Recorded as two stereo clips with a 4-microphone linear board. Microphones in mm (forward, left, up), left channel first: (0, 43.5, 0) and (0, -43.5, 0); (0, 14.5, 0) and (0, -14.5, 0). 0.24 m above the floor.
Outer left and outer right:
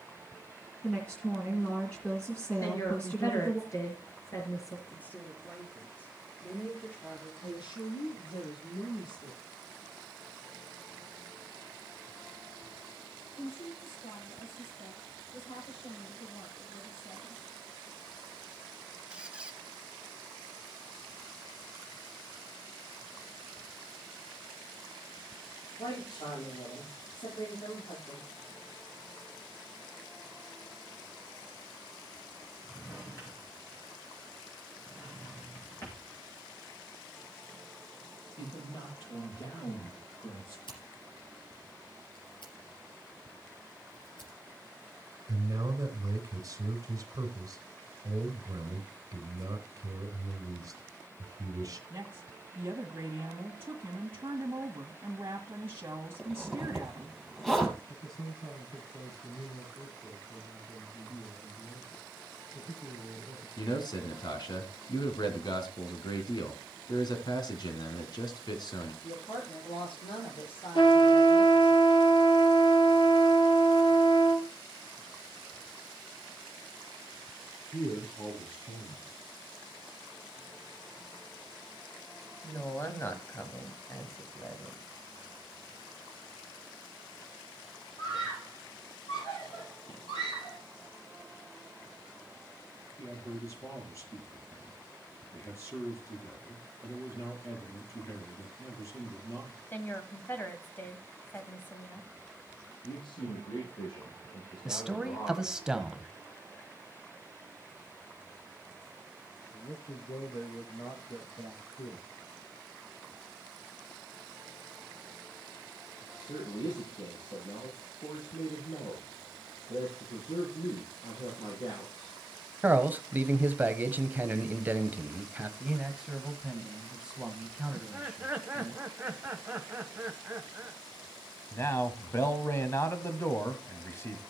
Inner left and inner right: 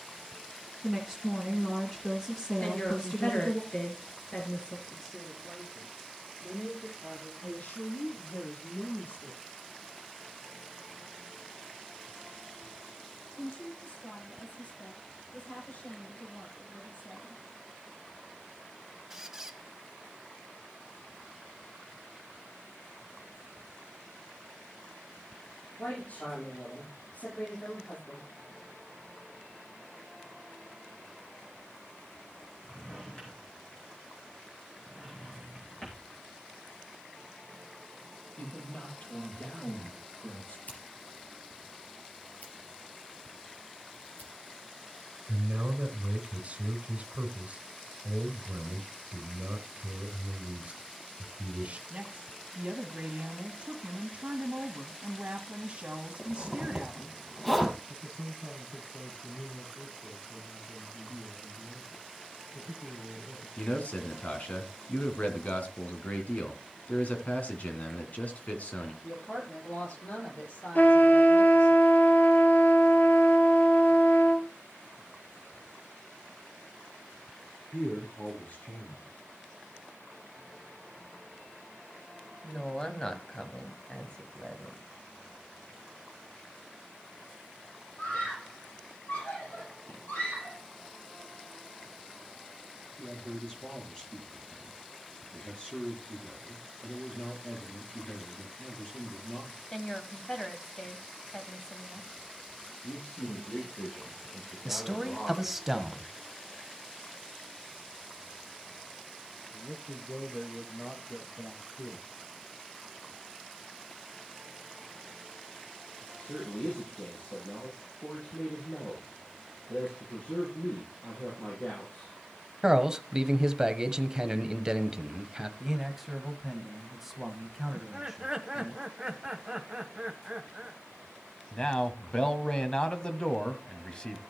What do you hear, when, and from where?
0.8 s a woman speaking: 15° left (ahead or behind), 2.5 m
2.6 s a woman speaking: 40° left (ahead or behind), 4 m
4.9 s a woman speaking: 20° left (ahead or behind), 4.5 m
7.4 s a woman speaking: 55° left (ahead or behind), 9.5 m
13.4 s a woman speaking: 75° left (ahead or behind), 7.5 m
19.1 s a squeak: 15° right (ahead or behind), 1.0 m
25.8 s a man speaking: 65° left (ahead or behind), 9 m
32.6 s a drawer: 30° left (ahead or behind), 4.5 m
38.4 s a man speaking: 65° left (ahead or behind), 7 m
40.7 s scissors: 65° left (ahead or behind), 3.5 m
45.3 s a man speaking: 40° right (ahead or behind), 2.5 m
51.9 s a woman speaking: 30° right (ahead or behind), 2 m
56.2 s a zipper: 5° left (ahead or behind), 4.5 m
57.9 s a man speaking: 55° left (ahead or behind), 6.5 m
63.6 s a man speaking: 55° left (ahead or behind), 2.5 m
69.0 s a woman speaking: 80° left, 7 m
70.8 s a trumpet: 70° left (ahead or behind), 1.4 m
77.7 s a man speaking: 80° left, 6 m
82.4 s a woman speaking: 30° left (ahead or behind), 1.7 m
88.0 s a scream: 80° left, 6 m
93.0 s a man speaking: 35° left (ahead or behind), 5 m
99.7 s a woman speaking: 20° left (ahead or behind), 1.7 m
102.8 s a man speaking: 70° left (ahead or behind), 7 m
104.7 s a man speaking: 10° right (ahead or behind), 1.1 m
109.5 s a man speaking: 50° left (ahead or behind), 4.5 m
116.2 s a man speaking: 75° left (ahead or behind), 6.5 m
122.6 s a man speaking: 20° right (ahead or behind), 0.9 m
125.6 s a man speaking: 10° right (ahead or behind), 1.3 m
127.7 s laughter: 20° right (ahead or behind), 1.1 m
131.5 s a man speaking: 30° left (ahead or behind), 1.3 m